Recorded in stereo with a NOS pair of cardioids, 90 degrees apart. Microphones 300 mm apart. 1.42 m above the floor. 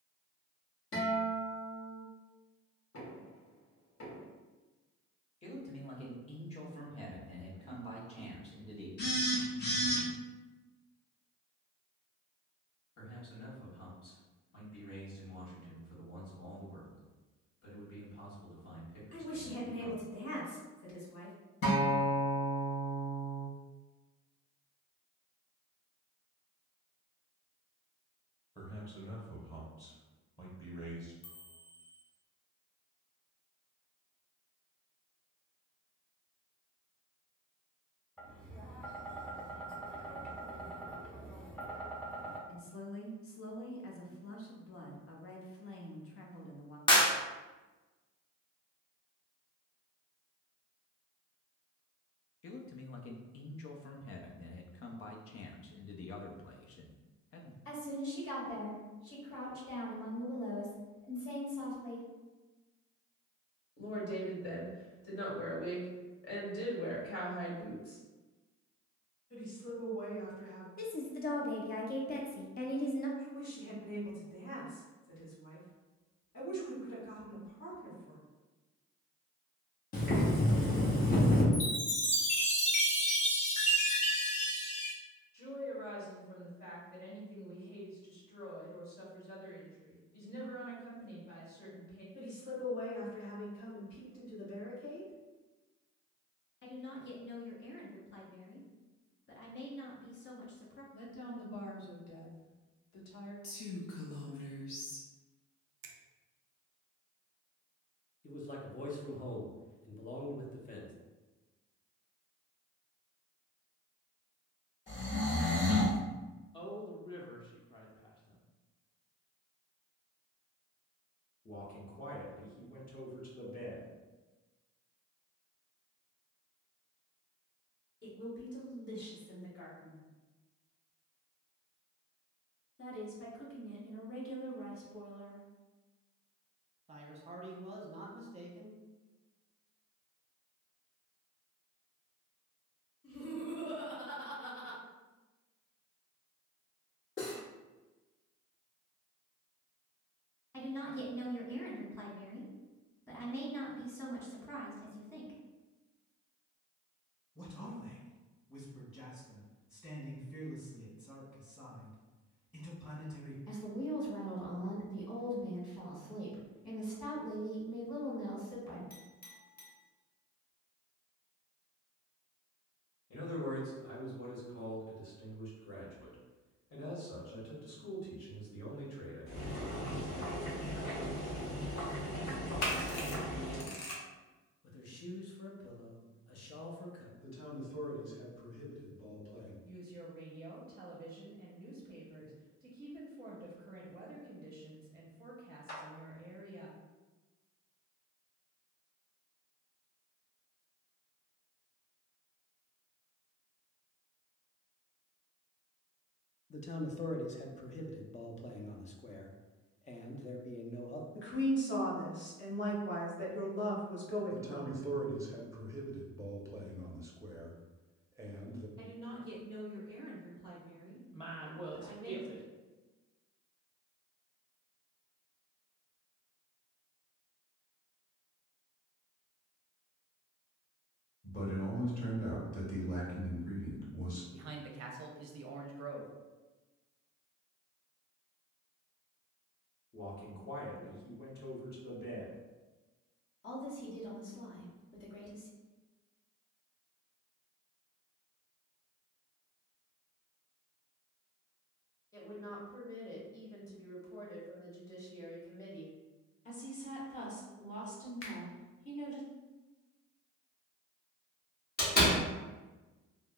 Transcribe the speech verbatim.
It looked to me like an angel from heaven had come by chance into the. I wish he had been able to dance, said his wife. And slowly, slowly, as a flush of blood, a red flame trembled in the water. She looked to me like an angel from heaven that had come by chance into the other place and hadn't. As soon as she got there, she crouched down among the willows and sang softly. Lord David, then, did not wear a wig and did wear cowhide boots. Did he slip away after having... This is the doll baby I gave Betsy, and it is not... I wish she had been able to dance, said his wife. I wish we could have gotten a partner for her. Joy arising from the fact that anything we hate is destroyed or suffers other injury is never unaccompanied by a certain pain. Did he slip away after having come and peeked into the barricade? I do not yet know your errand, replied Mary, but I may not be so much surprised. Let down the bars, O death. The tired... Two kilometers. It was like a voice from home and belonged with the fence. Oh, the river, she cried past them. Walking quietly, he went over to the bed. It will be delicious in the garden. That is, by cooking it in a regular rice boiler. Cyrus Harding was not mistaken. I do not yet know your errand, replied Mary, but I may not be so much surprised as you think. What are they? Whispered Jasper, standing fearlessly at Zark's side. Interplanetary... As the wheels rattled on, the old man fell asleep, and the stout lady made little Nell sit by... In other words, I was what is called a distinguished graduate, and as such I took to school teaching as the only trade I could. With her shoes for a pillow, a shawl for cover. The town authorities have prohibited ball play. Use your radio, television, and newspapers to keep informed of current weather conditions and forecasts in your area. The town authorities had prohibited ball playing on the square, and there being no other... The Queen saw this, and likewise that your love was going... The town authorities had prohibited ball playing on the square, and... The... I do not yet know your errand, replied Mary. Mine was, may... if it... But it always turned out that the lacking ingredient was... Behind the castle is the orange grove. Walking quietly, he went over to the bed. All this he did on the sly, with the greatest... It would not permit it even to be reported from the Judiciary Committee. As he sat thus, lost in thought, he noticed...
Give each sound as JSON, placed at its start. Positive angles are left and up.
{"t": 0.9, "sound": "a guitar", "azimuth_deg": 45, "distance_m": 1.1}
{"t": 2.9, "sound": "knocking", "azimuth_deg": 60, "distance_m": 1.4}
{"t": 5.4, "sound": "a man speaking", "azimuth_deg": 25, "distance_m": 1.2}
{"t": 9.0, "sound": "a phone buzzing", "azimuth_deg": 35, "distance_m": 0.9}
{"t": 13.0, "sound": "a man speaking", "azimuth_deg": 65, "distance_m": 1.7}
{"t": 19.1, "sound": "a woman speaking", "azimuth_deg": 65, "distance_m": 1.6}
{"t": 21.6, "sound": "a guitar", "azimuth_deg": 70, "distance_m": 1.5}
{"t": 28.6, "sound": "a man speaking", "azimuth_deg": 20, "distance_m": 1.3}
{"t": 31.2, "sound": "a chime", "azimuth_deg": 65, "distance_m": 1.0}
{"t": 38.2, "sound": "tapping", "azimuth_deg": 5, "distance_m": 0.6}
{"t": 42.5, "sound": "a woman speaking", "azimuth_deg": 50, "distance_m": 0.8}
{"t": 46.9, "sound": "a clap", "azimuth_deg": 15, "distance_m": 0.7}
{"t": 52.4, "sound": "a man speaking", "azimuth_deg": 50, "distance_m": 0.5}
{"t": 57.6, "sound": "a woman speaking", "azimuth_deg": 55, "distance_m": 1.7}
{"t": 63.8, "sound": "a woman speaking", "azimuth_deg": 50, "distance_m": 1.6}
{"t": 69.3, "sound": "a woman speaking", "azimuth_deg": 25, "distance_m": 1.9}
{"t": 70.8, "sound": "a woman speaking", "azimuth_deg": 35, "distance_m": 0.6}
{"t": 73.2, "sound": "a woman speaking", "azimuth_deg": 55, "distance_m": 1.5}
{"t": 79.9, "sound": "boiling", "azimuth_deg": 30, "distance_m": 0.9}
{"t": 81.5, "sound": "a chime", "azimuth_deg": 25, "distance_m": 1.0}
{"t": 85.3, "sound": "a woman speaking", "azimuth_deg": 35, "distance_m": 1.6}
{"t": 92.2, "sound": "a woman speaking", "azimuth_deg": 45, "distance_m": 1.3}
{"t": 96.6, "sound": "a woman speaking", "azimuth_deg": 40, "distance_m": 1.0}
{"t": 100.9, "sound": "a woman speaking", "azimuth_deg": 65, "distance_m": 1.0}
{"t": 103.4, "sound": "a woman speaking", "azimuth_deg": 70, "distance_m": 0.6}
{"t": 105.8, "sound": "a finger snap", "azimuth_deg": -65, "distance_m": 0.5}
{"t": 108.2, "sound": "a man speaking", "azimuth_deg": 30, "distance_m": 0.7}
{"t": 114.9, "sound": "snoring", "azimuth_deg": 40, "distance_m": 1.9}
{"t": 116.5, "sound": "a man speaking", "azimuth_deg": 15, "distance_m": 0.8}
{"t": 121.5, "sound": "a man speaking", "azimuth_deg": 30, "distance_m": 1.1}
{"t": 128.0, "sound": "a woman speaking", "azimuth_deg": 40, "distance_m": 1.5}
{"t": 132.8, "sound": "a woman speaking", "azimuth_deg": 45, "distance_m": 1.1}
{"t": 136.9, "sound": "a man speaking", "azimuth_deg": -25, "distance_m": 0.8}
{"t": 143.0, "sound": "laughter", "azimuth_deg": 55, "distance_m": 1.7}
{"t": 147.2, "sound": "cutlery clinking", "azimuth_deg": 40, "distance_m": 1.7}
{"t": 150.5, "sound": "a woman speaking", "azimuth_deg": 10, "distance_m": 1.4}
{"t": 157.3, "sound": "a man speaking", "azimuth_deg": 15, "distance_m": 1.6}
{"t": 163.5, "sound": "a woman speaking", "azimuth_deg": 15, "distance_m": 1.6}
{"t": 168.9, "sound": "a clink", "azimuth_deg": 30, "distance_m": 0.9}
{"t": 173.1, "sound": "a man speaking", "azimuth_deg": 60, "distance_m": 1.5}
{"t": 179.3, "sound": "boiling", "azimuth_deg": 50, "distance_m": 1.6}
{"t": 182.6, "sound": "a camera shutter", "azimuth_deg": 65, "distance_m": 0.8}
{"t": 184.6, "sound": "a man speaking", "azimuth_deg": 60, "distance_m": 0.8}
{"t": 187.2, "sound": "a man speaking", "azimuth_deg": 60, "distance_m": 1.9}
{"t": 189.6, "sound": "a woman speaking", "azimuth_deg": -15, "distance_m": 0.7}
{"t": 195.7, "sound": "a clap", "azimuth_deg": 30, "distance_m": 1.6}
{"t": 206.5, "sound": "a man speaking", "azimuth_deg": 25, "distance_m": 0.5}
{"t": 211.2, "sound": "a woman speaking", "azimuth_deg": 40, "distance_m": 1.1}
{"t": 214.3, "sound": "a man speaking", "azimuth_deg": -10, "distance_m": 0.7}
{"t": 218.8, "sound": "a woman speaking", "azimuth_deg": 20, "distance_m": 1.2}
{"t": 221.1, "sound": "a woman speaking", "azimuth_deg": 20, "distance_m": 1.2}
{"t": 231.2, "sound": "a man speaking", "azimuth_deg": 30, "distance_m": 1.5}
{"t": 234.3, "sound": "a man speaking", "azimuth_deg": -70, "distance_m": 0.7}
{"t": 239.9, "sound": "a man speaking", "azimuth_deg": 35, "distance_m": 1.2}
{"t": 243.4, "sound": "a woman speaking", "azimuth_deg": 40, "distance_m": 1.4}
{"t": 252.1, "sound": "a woman speaking", "azimuth_deg": 10, "distance_m": 1.2}
{"t": 256.4, "sound": "a woman speaking", "azimuth_deg": 25, "distance_m": 1.3}
{"t": 258.2, "sound": "a finger snap", "azimuth_deg": 50, "distance_m": 0.8}
{"t": 261.8, "sound": "a door slam", "azimuth_deg": 35, "distance_m": 1.2}